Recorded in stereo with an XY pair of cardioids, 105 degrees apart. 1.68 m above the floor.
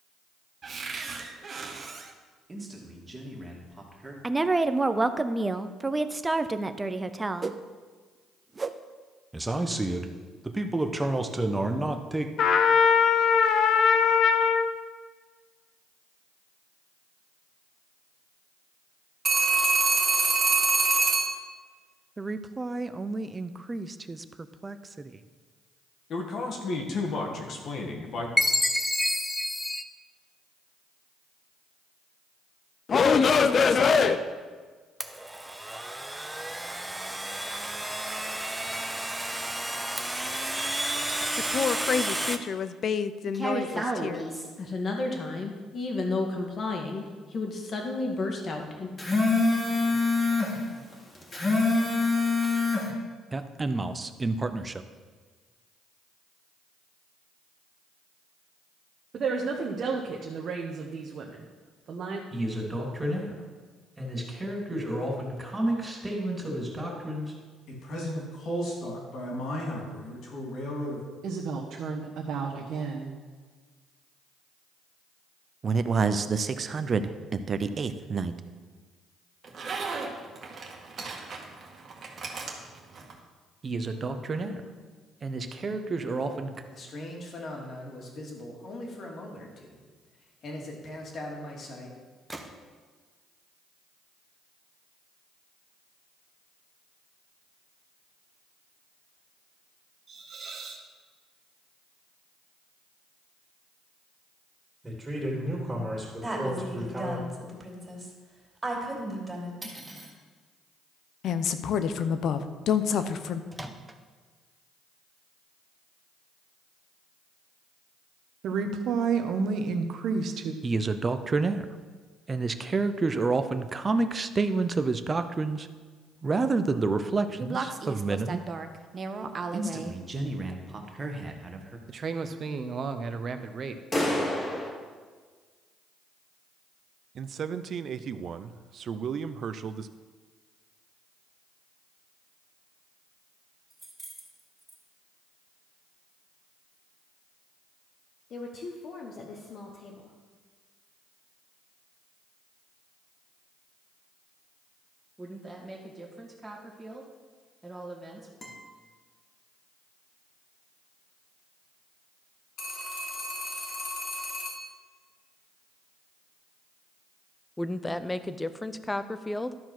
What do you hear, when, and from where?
0.6 s a cupboard door: 40° right, 1.1 m
2.5 s a man speaking: 20° right, 2.5 m
4.2 s a woman speaking: 15° right, 0.6 m
7.4 s a whoosh: 25° right, 0.6 m
9.3 s a man speaking: 10° right, 1.0 m
12.4 s a trumpet: 65° left, 0.7 m
19.2 s a phone ringing: 30° right, 2.0 m
22.2 s a woman speaking: 20° right, 0.6 m
26.1 s a man speaking: 55° left, 1.8 m
28.4 s a chime: 10° left, 0.5 m
32.9 s a shout: 40° left, 0.5 m
35.0 s a blender: 5° right, 0.7 m
41.4 s a woman speaking: 50° left, 0.5 m
43.3 s a woman speaking: 15° right, 2 m
44.6 s a woman speaking: 40° left, 1.8 m
49.0 s a phone buzzing: 25° left, 2 m
53.3 s a man speaking: 20° right, 0.7 m
59.1 s a woman speaking: 50° right, 1.1 m
62.3 s a man speaking: 10° right, 3 m
67.7 s a man speaking: 70° left, 3.5 m
71.2 s a woman speaking: 70° right, 1.3 m
75.6 s a man speaking: 40° right, 0.7 m
79.4 s a zipper: 45° right, 1.8 m
83.6 s a man speaking: 35° right, 1.0 m
86.7 s a man speaking: 50° left, 2.5 m
92.3 s a gunshot: 5° right, 1.1 m
100.1 s a hiss: 55° right, 1.9 m
104.8 s a man speaking: 15° right, 3 m
106.2 s a woman speaking: 15° right, 3 m
109.6 s cutlery clinking: 15° right, 3 m
111.2 s a woman speaking: 65° left, 0.7 m
113.5 s a microwave: 10° right, 0.8 m
118.4 s a woman speaking: 65° right, 1.0 m
120.6 s a man speaking: 25° right, 0.6 m
127.4 s a woman speaking: 40° right, 0.9 m
129.5 s a man speaking: 25° right, 1.6 m
131.9 s a man speaking: 45° right, 0.9 m
133.9 s a clap: 25° left, 2 m
137.2 s a man speaking: 50° right, 0.6 m
143.7 s keys jangling: 5° right, 3 m
148.3 s a woman speaking: 55° left, 1.3 m
155.2 s a woman speaking: 10° right, 2 m
158.4 s a guitar: 30° left, 2 m
162.6 s a phone ringing: 60° left, 2.0 m
167.6 s a woman speaking: 10° left, 0.6 m